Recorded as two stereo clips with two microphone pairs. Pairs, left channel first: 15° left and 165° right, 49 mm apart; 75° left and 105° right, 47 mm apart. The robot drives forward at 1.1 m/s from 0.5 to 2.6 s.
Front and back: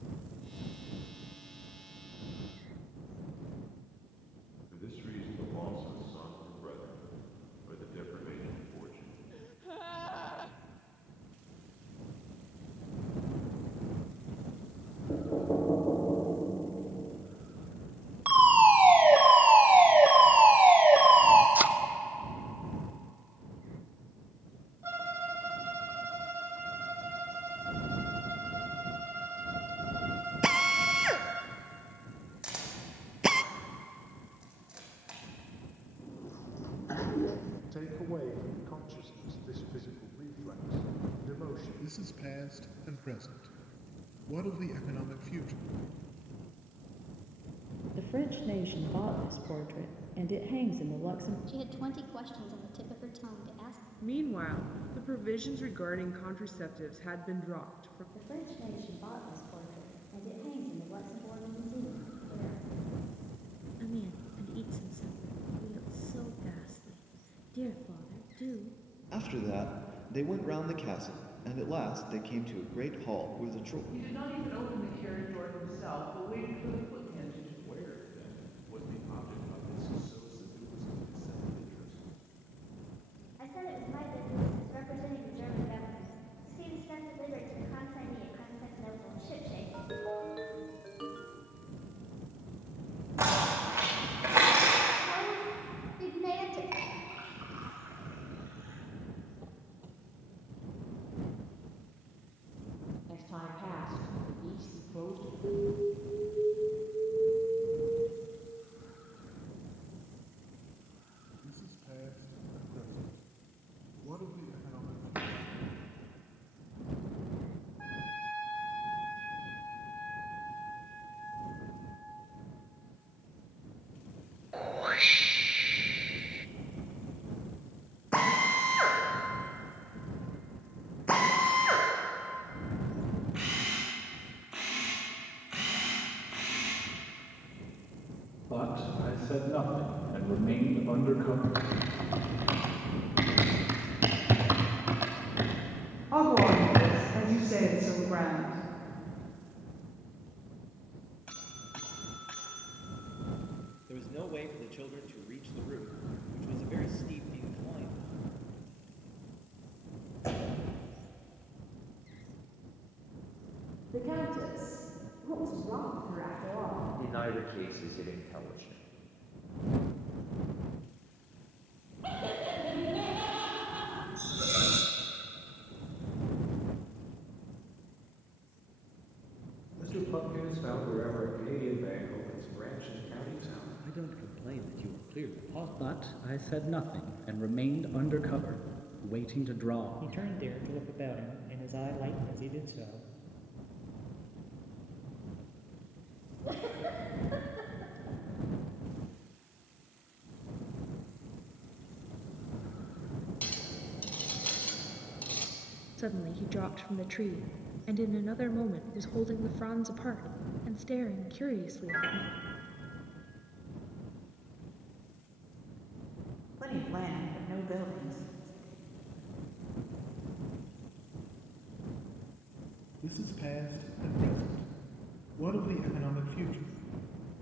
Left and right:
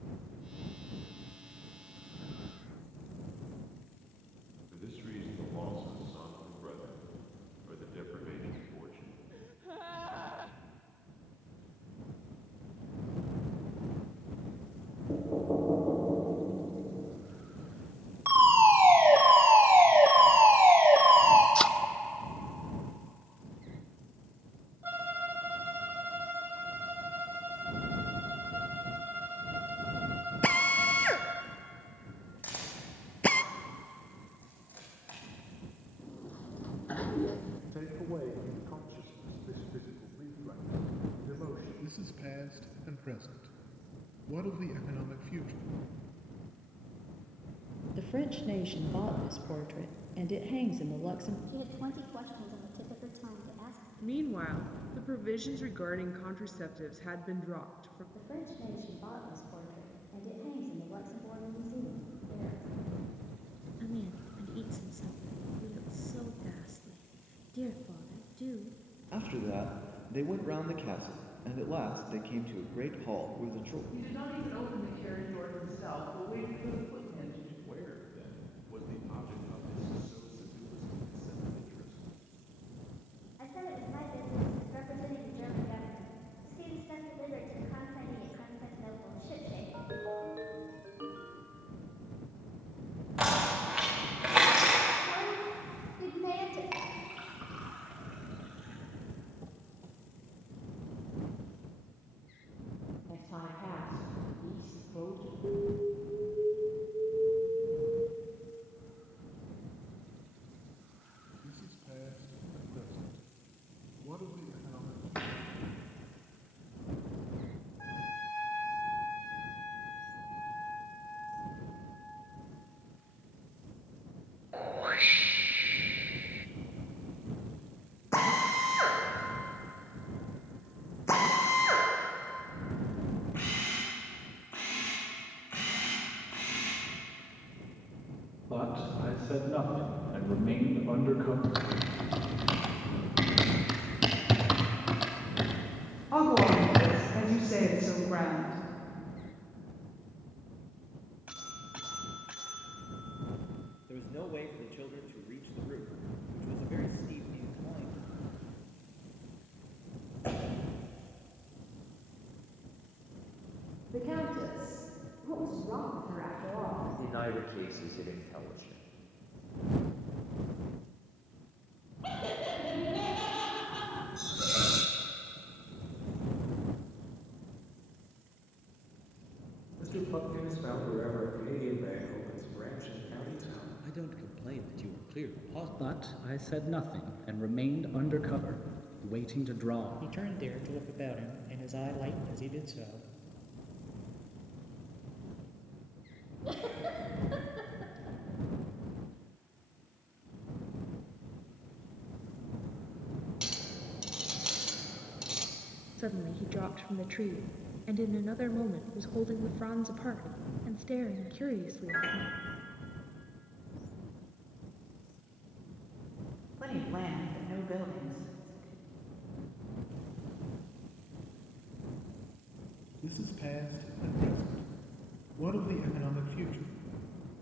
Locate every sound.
4.7 s a man speaking: 15° right, 7.5 m
9.3 s a gasp: 50° right, 0.9 m
15.1 s knocking: 20° right, 2.5 m
18.2 s a fire alarm: 115° right, 3.5 m
21.6 s a thud: 145° left, 0.5 m
24.8 s a violin: 145° right, 1.6 m
30.4 s a drill: 120° left, 0.7 m
32.4 s a camera shutter: 125° left, 5.5 m
36.0 s a sliding door: 25° left, 0.8 m
37.7 s a man speaking: 70° right, 4 m
41.8 s a man speaking: 60° right, 1.8 m
48.0 s a woman speaking: 170° right, 2 m
51.5 s a woman speaking: 80° right, 3.5 m
54.0 s a woman speaking: 15° left, 1.2 m
58.1 s a woman speaking: 50° left, 6 m
63.8 s a woman speaking: 5° left, 1.1 m
69.1 s a man speaking: 65° right, 2.5 m
73.9 s a woman speaking: 85° left, 9.5 m
77.6 s a man speaking: straight ahead, 6.5 m
83.4 s a woman speaking: 45° left, 7.5 m
89.7 s a ringtone: 75° right, 3 m
93.2 s knocking: straight behind, 7.5 m
95.0 s a woman speaking: 90° left, 6.5 m
96.7 s a clink: 175° left, 8.5 m
99.4 s a squeak: 120° right, 2.5 m
103.1 s a woman speaking: 105° left, 3.5 m
105.4 s an alarm: 100° right, 2.5 m
111.4 s a man speaking: 145° right, 2.5 m
115.2 s a cupboard door: 140° left, 4 m
117.8 s a trumpet: 75° left, 4.5 m
124.5 s a whoosh: 90° right, 0.6 m
128.1 s a drill: 80° left, 6 m
133.3 s a camera shutter: 115° left, 10 m
138.5 s a man speaking: 5° left, 8.5 m
141.4 s typing on a keyboard: 170° left, 2 m
146.1 s a woman speaking: 145° left, 8 m
151.3 s a buzzer: 45° right, 7.5 m
153.9 s a man speaking: 85° left, 2.5 m
160.2 s a door slam: 35° left, 5 m
163.9 s a woman speaking: 170° right, 6 m
167.0 s a man speaking: 50° left, 3.5 m
172.0 s laughter: 145° left, 3 m
174.2 s a hiss: 175° left, 3.5 m
179.8 s a man speaking: 65° left, 7.5 m
183.8 s a man speaking: 175° left, 2 m
185.8 s a man speaking: 10° left, 1.5 m
190.0 s a man speaking: straight behind, 2.5 m
196.4 s a giggle: straight behind, 3.5 m
203.4 s a clink: 30° right, 2 m
206.0 s a woman speaking: 70° right, 1.2 m
211.9 s a piano: 140° left, 2 m
216.6 s a woman speaking: 165° right, 6.5 m
223.0 s a man speaking: 45° left, 3 m